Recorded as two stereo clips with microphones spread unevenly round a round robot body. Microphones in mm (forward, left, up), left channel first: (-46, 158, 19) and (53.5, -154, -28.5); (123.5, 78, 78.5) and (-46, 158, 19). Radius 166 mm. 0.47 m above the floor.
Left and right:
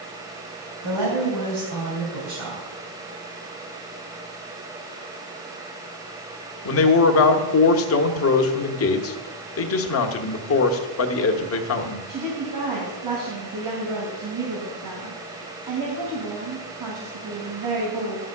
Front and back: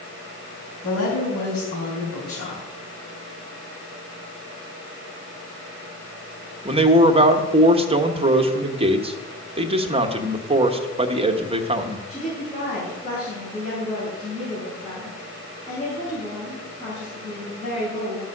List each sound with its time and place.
0.8 s a woman speaking: 50° right, 3.5 m
6.7 s a man speaking: 150° left, 1.1 m
12.1 s a woman speaking: 95° right, 3 m